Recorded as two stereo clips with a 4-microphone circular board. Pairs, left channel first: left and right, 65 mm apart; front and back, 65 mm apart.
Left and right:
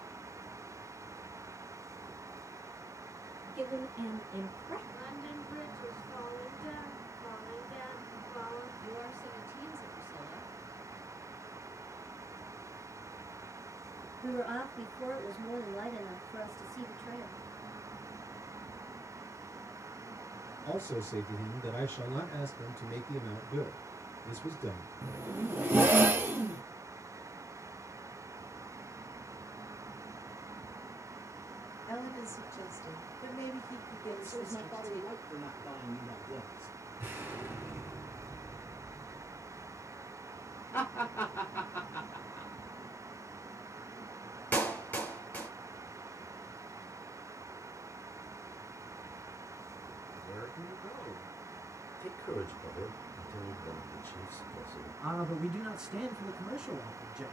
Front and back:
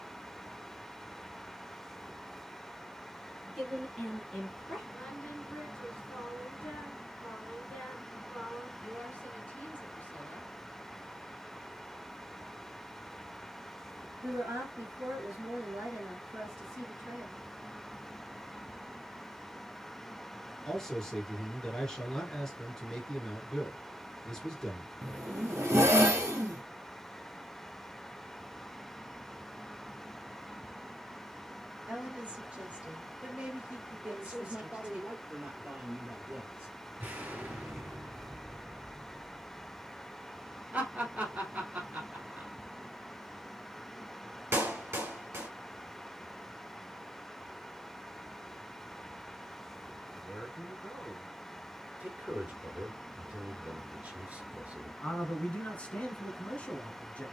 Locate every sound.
3.5 s a woman speaking: 90° right, 1.4 m; by 4.8 s 85° right, 2.0 m
4.9 s singing: 40° left, 1.2 m
8.8 s a woman speaking: 55° right, 2.5 m
14.2 s a woman speaking: 170° left, 1.4 m
20.6 s a man speaking: 75° left, 1.8 m
25.0 s a zipper: 145° right, 1.6 m
31.9 s a woman speaking: 115° left, 1.8 m
34.1 s a man speaking: 115° right, 2 m
37.0 s an explosion: 135° right, 2.5 m
40.7 s laughter: 125° left, 1.9 m
44.5 s a clap: 145° left, 2 m
50.2 s a man speaking: 35° left, 1.3 m
52.0 s a man speaking: 120° left, 2 m
55.0 s a man speaking: 30° right, 1.2 m